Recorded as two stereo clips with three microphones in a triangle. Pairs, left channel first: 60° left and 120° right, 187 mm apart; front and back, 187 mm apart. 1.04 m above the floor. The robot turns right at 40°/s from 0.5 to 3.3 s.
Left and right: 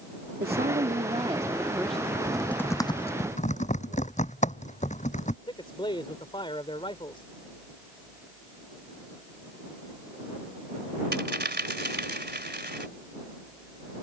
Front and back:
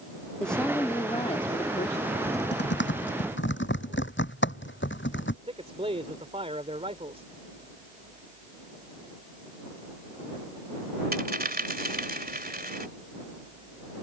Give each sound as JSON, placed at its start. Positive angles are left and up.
{"t": 0.4, "sound": "a woman speaking", "azimuth_deg": -85}
{"t": 2.1, "sound": "typing on a keyboard", "azimuth_deg": -40}
{"t": 5.5, "sound": "a man speaking", "azimuth_deg": 120}
{"t": 11.1, "sound": "a dropped coin", "azimuth_deg": -145}